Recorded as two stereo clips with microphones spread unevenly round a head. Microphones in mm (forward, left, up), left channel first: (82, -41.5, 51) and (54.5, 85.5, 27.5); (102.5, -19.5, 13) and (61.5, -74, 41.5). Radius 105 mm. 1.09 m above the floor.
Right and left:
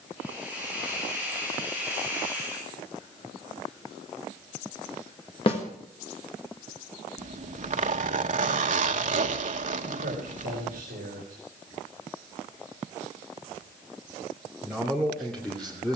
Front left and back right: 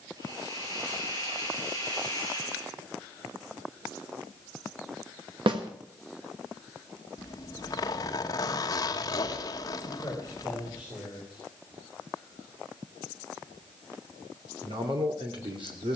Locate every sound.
0.2 s a hiss: 130° right, 9.5 m
5.5 s a snare drum: 140° right, 1.5 m
7.2 s a zipper: 90° left, 1.2 m
9.8 s a man speaking: 140° left, 4.5 m
14.6 s a man speaking: 165° right, 2.5 m